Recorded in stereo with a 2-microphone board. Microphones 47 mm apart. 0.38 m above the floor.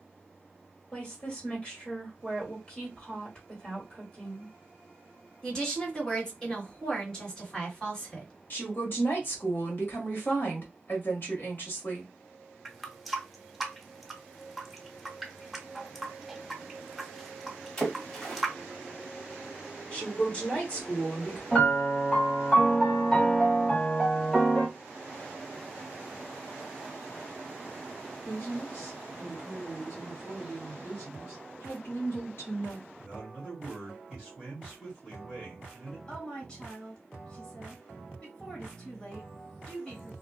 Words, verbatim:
Place this mixture where it will keep hot without cooking. The addition of the words "in a horn" justify a falsehood. She will go to night school and become refined, I ventured anxiously. She will go to night school and become... Business? I dwindled to nothing. Without another word, he swam swiftly away. Oh, my child, she said, before it is too late, do be prepared.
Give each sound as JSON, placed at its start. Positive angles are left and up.
{"t": 0.9, "sound": "a woman speaking", "side_deg": 25, "distance_m": 1.7}
{"t": 5.4, "sound": "a woman speaking", "side_deg": 15, "distance_m": 2.0}
{"t": 8.5, "sound": "a woman speaking", "side_deg": 50, "distance_m": 1.2}
{"t": 12.7, "sound": "a running tap", "side_deg": 0, "distance_m": 0.6}
{"t": 17.8, "sound": "a splash", "side_deg": 15, "distance_m": 1.7}
{"t": 19.9, "sound": "a woman speaking", "side_deg": 25, "distance_m": 1.4}
{"t": 21.5, "sound": "a piano", "side_deg": 15, "distance_m": 1.4}
{"t": 28.2, "sound": "a woman speaking", "side_deg": 60, "distance_m": 1.5}
{"t": 33.0, "sound": "a man speaking", "side_deg": -5, "distance_m": 1.4}
{"t": 36.1, "sound": "a woman speaking", "side_deg": 20, "distance_m": 2.0}